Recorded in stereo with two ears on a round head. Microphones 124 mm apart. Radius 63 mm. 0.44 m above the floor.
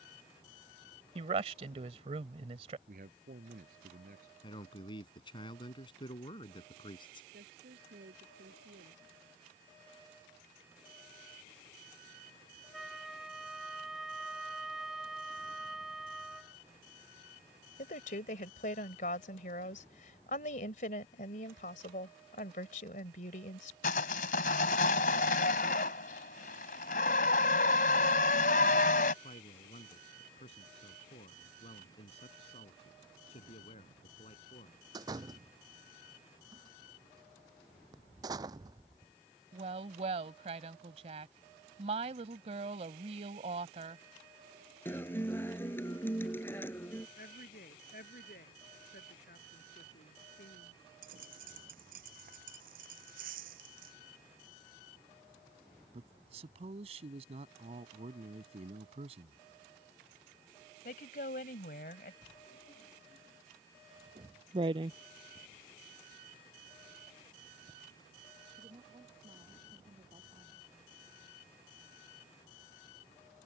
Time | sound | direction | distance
1.1 | a man speaking | 45° right (ahead or behind) | ?
2.9 | a man speaking | 60° right (ahead or behind) | ?
4.4 | a man speaking | 35° left (ahead or behind) | ?
7.3 | a woman speaking | 75° right (ahead or behind) | ?
12.7 | a flute | 5° right (ahead or behind) | ?
17.8 | a woman speaking | 60° left (ahead or behind) | ?
23.8 | sawing | 65° left (ahead or behind) | ?
29.2 | a man speaking | 50° left (ahead or behind) | ?
34.9 | a door slam | 30° right (ahead or behind) | ?
39.5 | a woman speaking | 45° right (ahead or behind) | ?
44.9 | a guitar | 15° left (ahead or behind) | ?
47.2 | a woman speaking | 65° left (ahead or behind) | ?
51.0 | a dropped coin | 75° right (ahead or behind) | ?
55.9 | a man speaking | 50° right (ahead or behind) | ?
60.9 | a woman speaking | 65° left (ahead or behind) | ?
62.2 | writing | 35° right (ahead or behind) | ?
68.6 | a woman speaking | 35° right (ahead or behind) | ?